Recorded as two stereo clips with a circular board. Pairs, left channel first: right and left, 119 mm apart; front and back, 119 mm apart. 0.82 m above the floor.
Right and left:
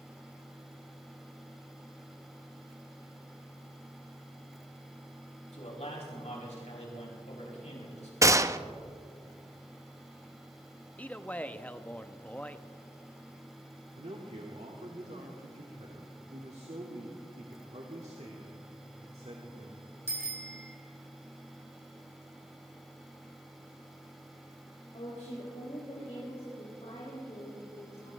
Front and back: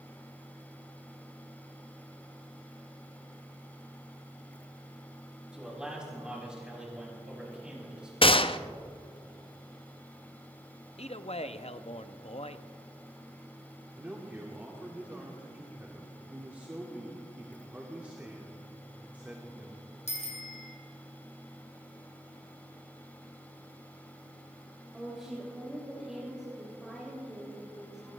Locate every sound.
5.5 s a man speaking: 95° right, 5.5 m
8.2 s a gunshot: 30° left, 0.6 m
11.0 s a man speaking: 15° right, 0.7 m
14.0 s a man speaking: 105° left, 1.8 m
20.1 s a bicycle bell: 20° left, 2.5 m
24.9 s a woman speaking: 95° right, 4 m